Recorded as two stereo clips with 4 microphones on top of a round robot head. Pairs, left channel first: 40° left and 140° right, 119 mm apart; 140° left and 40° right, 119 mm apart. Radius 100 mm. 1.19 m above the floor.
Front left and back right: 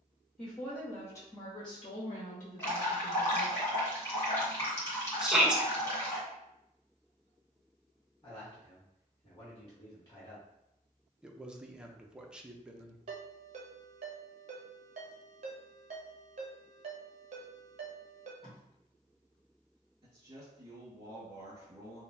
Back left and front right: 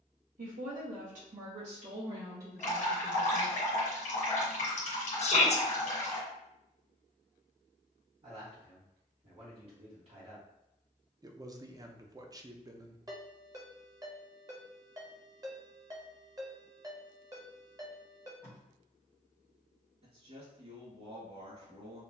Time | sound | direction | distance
0.4 | a woman speaking | 45° right | 1.3 m
2.6 | dripping | 115° left | 1.8 m
5.2 | a shout | 135° left | 1.1 m
8.2 | a man speaking | 20° right | 1.4 m
11.2 | a man speaking | 60° right | 0.6 m
13.1 | a ringtone | 105° right | 0.6 m
18.4 | tape being pulled | 70° left | 1.4 m
20.0 | a man speaking | 75° right | 1.9 m